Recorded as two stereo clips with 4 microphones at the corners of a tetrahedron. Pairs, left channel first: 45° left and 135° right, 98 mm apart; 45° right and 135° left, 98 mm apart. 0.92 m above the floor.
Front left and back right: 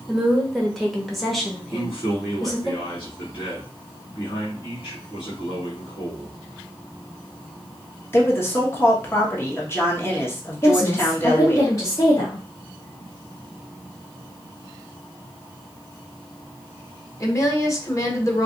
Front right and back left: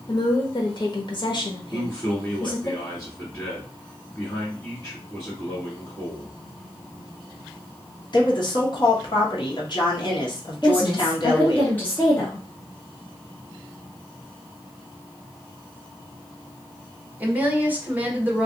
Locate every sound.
0.1 s a woman speaking: 45° right, 1.1 m
1.7 s a man speaking: 10° left, 1.7 m
8.1 s a woman speaking: 15° right, 1.2 m
10.6 s a woman speaking: 15° left, 1.0 m
17.2 s a woman speaking: 75° left, 0.9 m